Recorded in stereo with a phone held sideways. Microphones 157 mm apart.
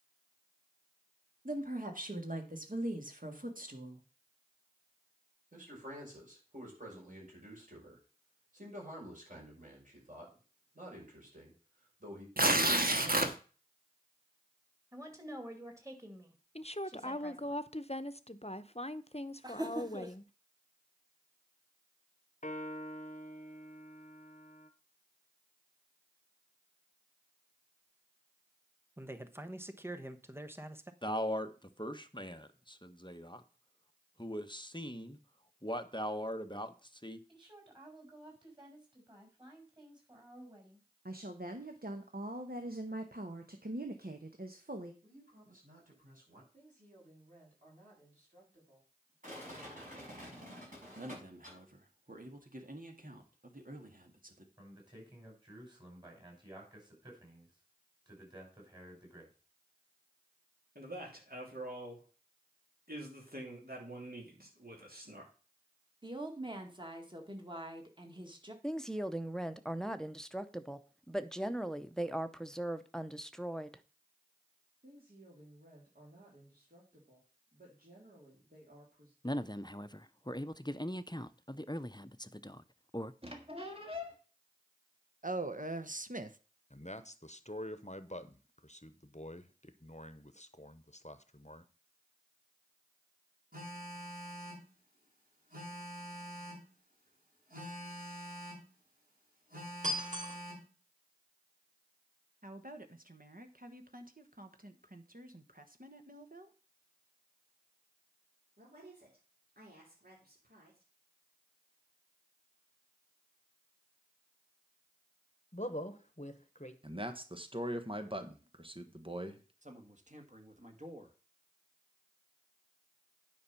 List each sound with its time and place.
1.4 s a woman speaking: 60° right (ahead or behind), 1.9 m
5.5 s a man speaking: 55° right (ahead or behind), 6 m
12.4 s tearing paper: 70° right (ahead or behind), 1.2 m
14.9 s a woman speaking: 20° right (ahead or behind), 2.5 m
16.6 s a woman speaking: 40° left (ahead or behind), 0.6 m
19.4 s laughter: 25° right (ahead or behind), 1.4 m
22.4 s a piano: 50° left (ahead or behind), 0.9 m
29.0 s a man speaking: 15° right (ahead or behind), 1.0 m
31.0 s a man speaking: 30° left (ahead or behind), 0.9 m
37.3 s a woman speaking: 30° right (ahead or behind), 5.5 m
41.0 s a woman speaking: 75° right (ahead or behind), 1.0 m
45.0 s a man speaking: 60° right (ahead or behind), 6.5 m
46.5 s a woman speaking: 50° right (ahead or behind), 7 m
49.2 s a rattle: 55° right (ahead or behind), 5.5 m
51.0 s a man speaking: 65° right (ahead or behind), 1.9 m
54.6 s a man speaking: 30° right (ahead or behind), 5.5 m
60.8 s a man speaking: 75° right (ahead or behind), 3 m
66.0 s a woman speaking: 30° right (ahead or behind), 1.9 m
68.6 s a woman speaking: 5° left (ahead or behind), 0.7 m
74.8 s a woman speaking: 65° right (ahead or behind), 3 m
79.2 s a man speaking: 30° left (ahead or behind), 0.5 m
83.2 s a squeak: 40° right (ahead or behind), 1.6 m
85.2 s a man speaking: 55° right (ahead or behind), 0.9 m
86.7 s a man speaking: 50° left (ahead or behind), 0.8 m
93.5 s a phone buzzing: 65° right (ahead or behind), 6 m
99.8 s breaking glass: 55° right (ahead or behind), 3 m
102.4 s a woman speaking: 65° right (ahead or behind), 1.3 m
108.6 s a woman speaking: 75° right (ahead or behind), 3.5 m
115.5 s a man speaking: 50° left (ahead or behind), 1.1 m
116.8 s a man speaking: 35° right (ahead or behind), 1.3 m
119.6 s a man speaking: 50° right (ahead or behind), 1.8 m